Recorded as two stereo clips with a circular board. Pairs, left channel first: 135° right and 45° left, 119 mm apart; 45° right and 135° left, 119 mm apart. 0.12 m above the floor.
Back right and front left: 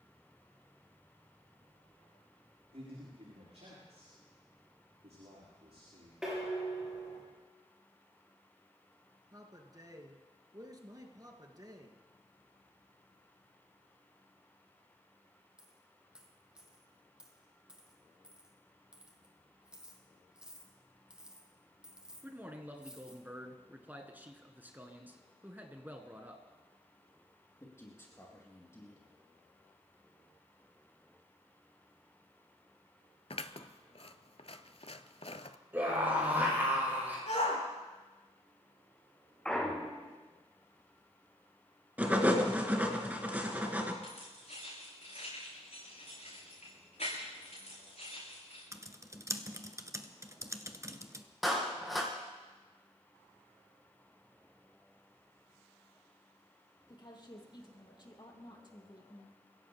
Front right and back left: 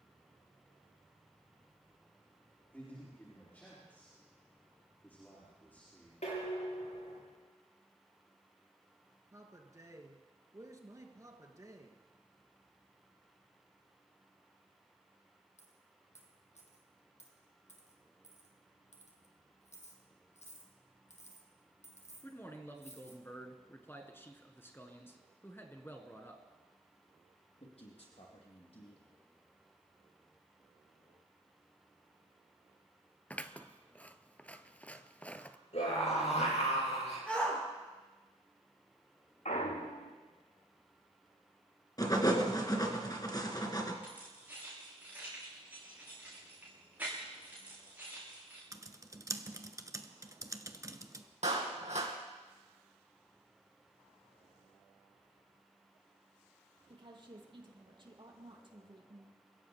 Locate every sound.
2.7 s a man speaking: 25° left, 7 m
6.2 s dishes clattering: 40° right, 8 m
9.3 s a man speaking: 85° left, 2 m
15.6 s a dropped coin: 40° right, 2.5 m
22.2 s a man speaking: 5° right, 1.5 m
27.6 s a man speaking: 70° right, 4 m
33.3 s scissors: 120° right, 0.6 m
35.7 s a scream: 30° right, 7.5 m
37.3 s a shout: 125° right, 7 m
39.5 s a clunk: 50° right, 2.5 m
42.0 s writing: 20° right, 1.9 m
44.0 s keys jangling: 150° right, 7.5 m
48.7 s typing on a keyboard: 90° left, 1.0 m
51.4 s a clap: 135° left, 3.5 m
56.9 s a woman speaking: 175° left, 3.5 m